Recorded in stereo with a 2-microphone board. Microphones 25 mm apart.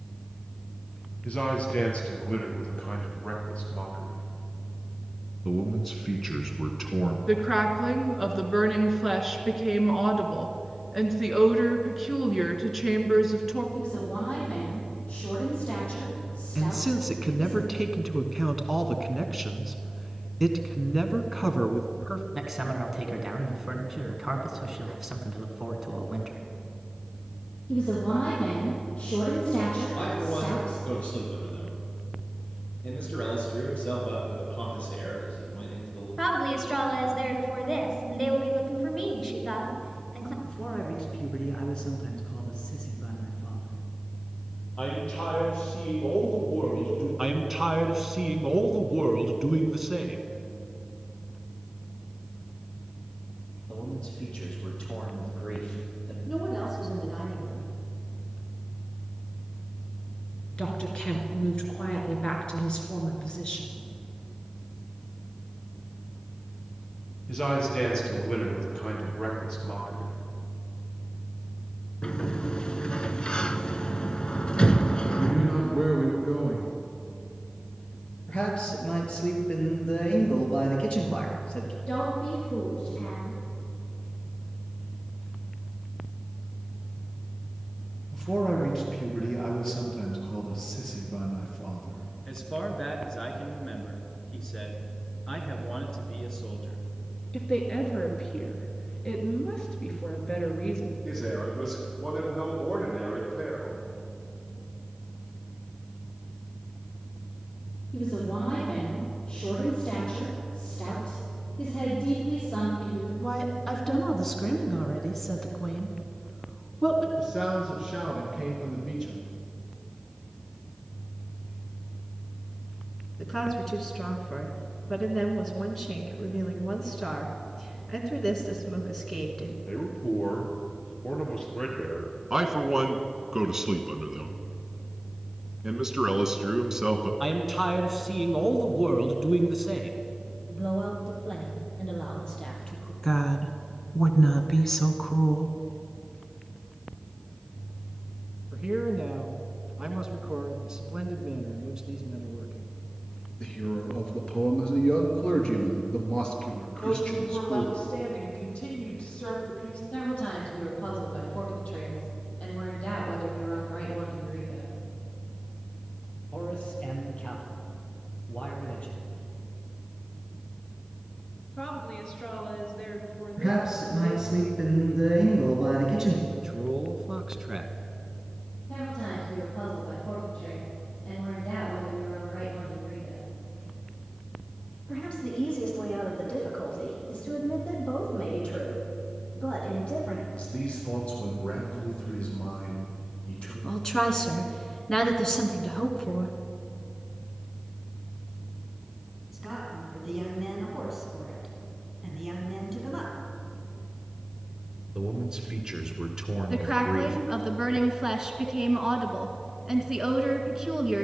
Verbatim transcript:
His eyes danced and glittered with a kind of reckless mockery. The woman's features were torn. The crackling of the burning flesh became audible, and the odor peculiar to chambers of torture. He was a one-eyed man, short in stature, stout. And since it can never take into account all the connections, it can never cover with perfect. Next summer I'll take her down in the furniture and carpet so she'll have something to look forward to all winter. He was a one-eyed man, short in stature, I, for one, stout. Go to sleep under them. And Mister Ellis drew himself up with a pompous air as he went into the... Probably Estrella is there before this, and they will be looking for me, she thought. And before I reached puberty, I was sometimes called a sissy by my father. I am tired of seeing all the world do... I am tired of seeing all the world doing the same. The woman's features were torn with grief. No one else was in the dining room. Doctor Kemp moved quietly back to his former position. His eyes danced and glittered with a kind of reckless mockery. We knew not where we were going. Perhaps it might sleep in the angle by the kitchen fire, said Kemp. Don't be foolish, Anne. Before I reached puberty, I was sometimes called a sissy by my father. As far back as I can remember, he said, I have wanted to be a soldier. If they ever appear, it must be for a better reason. His errand was one of no ordinary peril. He was a one-eyed man, short in stature, stout, his head deeply sunk into... Why, I've done all the screaming already, said the Queen. What would... The sounds of shouting came from the beach. The clouds were too strong for it, but in them was one chink revealing one star, and through this the smoke escaped. And they were poor, born almost red-haired. I, for one, go to sleep under them. And Mister Ellis drew himself up. I am tired of seeing all the world doing the same. Blow out the flame and allow the staff to cook. God would not be so cruel. Here and now, I must record the splendid manner in which these men are working. The hero of the poem is a young clergyman, the muscular Christian school. Those who were left standing continued to serve the peace. Several times we were puzzled by forked trails, and were in doubt whether we were on the right one to read them. Horace M. Calvin. Why are we mentioning? Probably Estrella is there before this. Perhaps it might sleep in the angle by the kitchen. Droll foxtrot. Several times we were puzzled by forked trails, and were in doubt whether we were on the right one to read them. Perhaps the easiest way out of the difficulty is to admit that both may be true, but in different... As these thoughts went rapidly through his mind, he took... I'll try, sir, now that there's something to hope for. Scott offered the young man a horse for it, and the young man took him up. The woman's features were torn. The crackling of the burning flesh became audible, and the odor peculiar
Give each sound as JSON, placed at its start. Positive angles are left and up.
{"t": 1.2, "sound": "a man speaking", "side_deg": 65, "distance_m": 3.5}
{"t": 5.5, "sound": "a man speaking", "side_deg": 5, "distance_m": 1.4}
{"t": 7.3, "sound": "a woman speaking", "side_deg": 0, "distance_m": 1.6}
{"t": 13.7, "sound": "a woman speaking", "side_deg": 75, "distance_m": 6.5}
{"t": 16.6, "sound": "a man speaking", "side_deg": 0, "distance_m": 1.1}
{"t": 22.4, "sound": "a man speaking", "side_deg": -5, "distance_m": 1.7}
{"t": 27.7, "sound": "a woman speaking", "side_deg": 65, "distance_m": 4.0}
{"t": 29.9, "sound": "a man speaking", "side_deg": 70, "distance_m": 4.5}
{"t": 36.2, "sound": "a woman speaking", "side_deg": 10, "distance_m": 2.5}
{"t": 40.4, "sound": "a man speaking", "side_deg": 40, "distance_m": 2.0}
{"t": 44.8, "sound": "a man speaking", "side_deg": 60, "distance_m": 5.0}
{"t": 47.2, "sound": "a man speaking", "side_deg": -10, "distance_m": 1.3}
{"t": 53.7, "sound": "a man speaking", "side_deg": 55, "distance_m": 4.0}
{"t": 56.3, "sound": "a woman speaking", "side_deg": 0, "distance_m": 5.0}
{"t": 60.6, "sound": "a woman speaking", "side_deg": 45, "distance_m": 2.5}
{"t": 67.3, "sound": "a man speaking", "side_deg": 40, "distance_m": 4.0}
{"t": 72.0, "sound": "a sliding door", "side_deg": 45, "distance_m": 0.5}
{"t": 75.2, "sound": "a man speaking", "side_deg": 0, "distance_m": 2.0}
{"t": 78.3, "sound": "a man speaking", "side_deg": 55, "distance_m": 3.5}
{"t": 81.9, "sound": "a woman speaking", "side_deg": 60, "distance_m": 3.0}
{"t": 88.1, "sound": "a man speaking", "side_deg": 30, "distance_m": 3.5}
{"t": 92.3, "sound": "a man speaking", "side_deg": 30, "distance_m": 2.5}
{"t": 97.3, "sound": "a woman speaking", "side_deg": 30, "distance_m": 2.5}
{"t": 101.0, "sound": "a man speaking", "side_deg": 20, "distance_m": 5.0}
{"t": 107.9, "sound": "a woman speaking", "side_deg": 50, "distance_m": 3.5}
{"t": 113.2, "sound": "a woman speaking", "side_deg": 15, "distance_m": 1.6}
{"t": 117.2, "sound": "a man speaking", "side_deg": 15, "distance_m": 2.5}
{"t": 123.2, "sound": "a woman speaking", "side_deg": 15, "distance_m": 2.0}
{"t": 129.7, "sound": "a man speaking", "side_deg": 35, "distance_m": 2.5}
{"t": 132.3, "sound": "a man speaking", "side_deg": -20, "distance_m": 1.2}
{"t": 137.2, "sound": "a man speaking", "side_deg": 0, "distance_m": 1.3}
{"t": 140.5, "sound": "a woman speaking", "side_deg": 40, "distance_m": 3.5}
{"t": 143.0, "sound": "a woman speaking", "side_deg": 20, "distance_m": 1.1}
{"t": 148.5, "sound": "a man speaking", "side_deg": -30, "distance_m": 1.3}
{"t": 153.4, "sound": "a man speaking", "side_deg": 45, "distance_m": 3.0}
{"t": 156.8, "sound": "a woman speaking", "side_deg": 70, "distance_m": 5.5}
{"t": 159.9, "sound": "a woman speaking", "side_deg": 65, "distance_m": 6.0}
{"t": 166.3, "sound": "a man speaking", "side_deg": 65, "distance_m": 3.5}
{"t": 171.6, "sound": "a woman speaking", "side_deg": 40, "distance_m": 2.5}
{"t": 173.4, "sound": "a man speaking", "side_deg": -20, "distance_m": 2.5}
{"t": 176.3, "sound": "a man speaking", "side_deg": -20, "distance_m": 1.1}
{"t": 178.7, "sound": "a woman speaking", "side_deg": 70, "distance_m": 6.0}
{"t": 184.9, "sound": "a woman speaking", "side_deg": 55, "distance_m": 4.5}
{"t": 190.3, "sound": "a man speaking", "side_deg": 60, "distance_m": 5.5}
{"t": 193.6, "sound": "a woman speaking", "side_deg": 25, "distance_m": 1.7}
{"t": 199.3, "sound": "a woman speaking", "side_deg": 0, "distance_m": 5.0}
{"t": 204.9, "sound": "a man speaking", "side_deg": -25, "distance_m": 1.9}
{"t": 206.5, "sound": "a woman speaking", "side_deg": -15, "distance_m": 1.7}